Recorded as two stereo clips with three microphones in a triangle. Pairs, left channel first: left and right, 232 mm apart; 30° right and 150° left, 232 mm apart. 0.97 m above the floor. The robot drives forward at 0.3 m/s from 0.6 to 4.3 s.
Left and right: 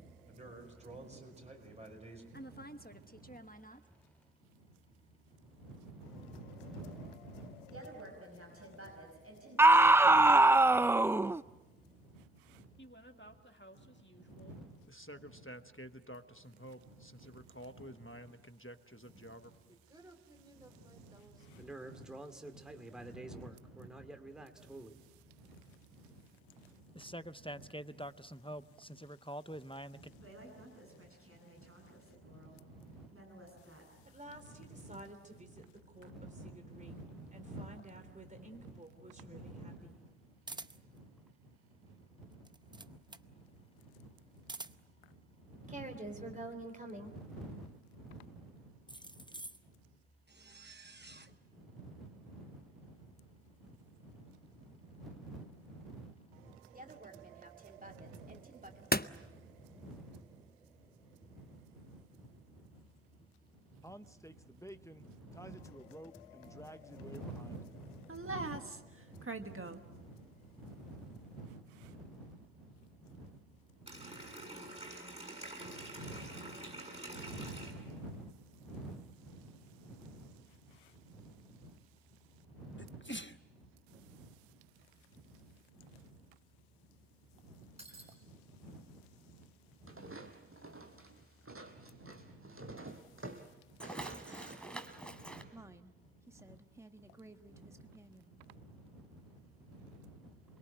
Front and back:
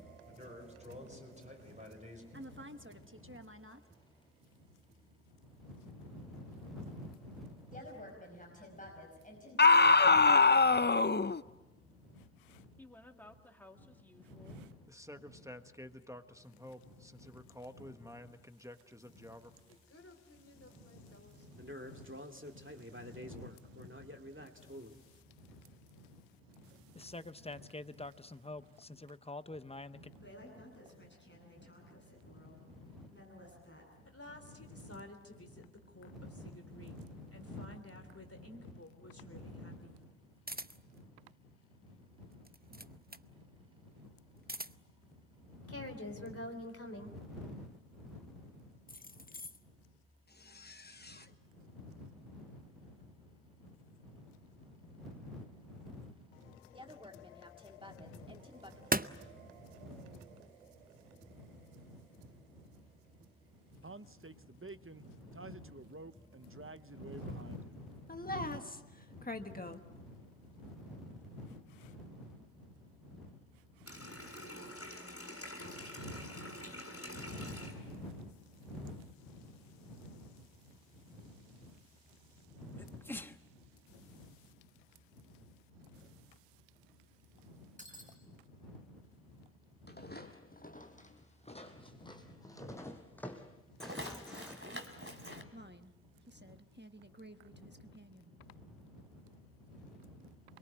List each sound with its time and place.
0.3 s a man speaking: 150° right, 5 m; by 2.2 s 155° right, 5.5 m
2.3 s a woman speaking: 125° left, 1.2 m; by 3.9 s 140° left, 1.5 m
7.7 s a woman speaking: 85° right, 5 m
9.6 s a scream: 10° right, 0.5 m
12.8 s a woman speaking: 50° left, 2 m
14.9 s a man speaking: 75° left, 1.3 m
19.7 s a woman speaking: 15° right, 3.5 m
21.6 s a man speaking: straight behind, 2 m
26.9 s a man speaking: 25° left, 0.7 m
30.2 s a woman speaking: 70° right, 10 m
34.0 s a woman speaking: 35° right, 3.5 m
40.5 s a camera shutter: 160° right, 0.6 m
45.7 s a woman speaking: 35° right, 3.5 m
48.9 s keys jangling: 15° left, 0.7 m
50.3 s a zipper: 60° right, 1.0 m
56.7 s a woman speaking: 140° right, 2.5 m
58.9 s a door slam: 115° left, 0.5 m
63.8 s a man speaking: 165° left, 0.5 m
68.1 s a woman speaking: 80° right, 1.7 m
73.9 s a running tap: 25° right, 7 m
82.8 s a sneeze: 50° left, 1.0 m
87.8 s breaking glass: 155° right, 5 m
89.9 s footsteps: 70° right, 2.5 m; by 94.6 s 125° right, 3 m
93.8 s a rattle: 175° left, 1.9 m
95.5 s a woman speaking: 170° right, 1.3 m